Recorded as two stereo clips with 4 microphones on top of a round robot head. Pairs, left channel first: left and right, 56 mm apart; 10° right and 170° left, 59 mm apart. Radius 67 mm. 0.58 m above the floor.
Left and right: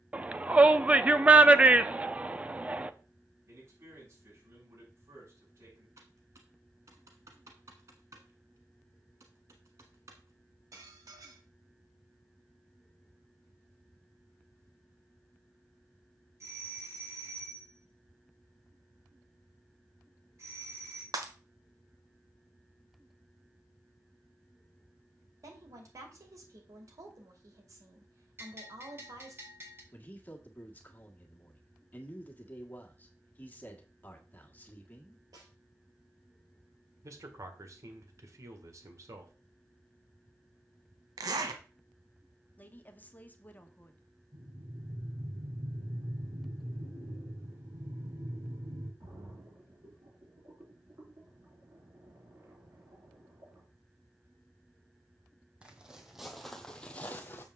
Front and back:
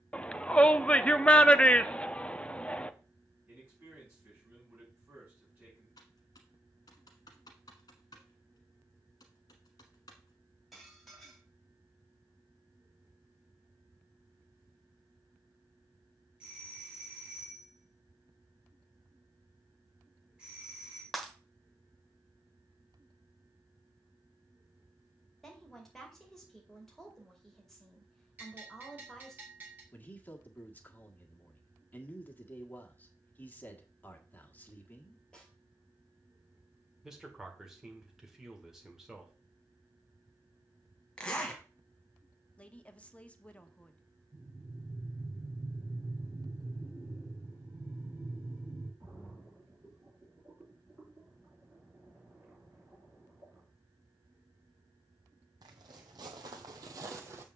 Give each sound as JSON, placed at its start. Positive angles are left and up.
{"t": 0.1, "sound": "a shout", "azimuth_deg": -55, "distance_m": 0.6}
{"t": 3.5, "sound": "a man speaking", "azimuth_deg": -115, "distance_m": 5.0}
{"t": 6.0, "sound": "typing on a keyboard", "azimuth_deg": -40, "distance_m": 0.9}
{"t": 10.7, "sound": "dishes clattering", "azimuth_deg": -100, "distance_m": 3.0}
{"t": 16.4, "sound": "a doorbell", "azimuth_deg": -110, "distance_m": 3.5}
{"t": 21.1, "sound": "breaking glass", "azimuth_deg": -95, "distance_m": 1.2}
{"t": 25.4, "sound": "a woman speaking", "azimuth_deg": -90, "distance_m": 2.5}
{"t": 28.4, "sound": "a bell", "azimuth_deg": -125, "distance_m": 3.0}
{"t": 29.9, "sound": "a man speaking", "azimuth_deg": 40, "distance_m": 1.6}
{"t": 35.3, "sound": "a snare drum", "azimuth_deg": -85, "distance_m": 3.0}
{"t": 37.0, "sound": "a man speaking", "azimuth_deg": -105, "distance_m": 1.8}
{"t": 41.2, "sound": "a zipper", "azimuth_deg": -85, "distance_m": 1.1}
{"t": 42.6, "sound": "a woman speaking", "azimuth_deg": 50, "distance_m": 1.2}
{"t": 44.3, "sound": "breathing", "azimuth_deg": -125, "distance_m": 4.5}
{"t": 49.0, "sound": "a splash", "azimuth_deg": -125, "distance_m": 3.0}
{"t": 55.6, "sound": "footsteps", "azimuth_deg": -160, "distance_m": 1.2}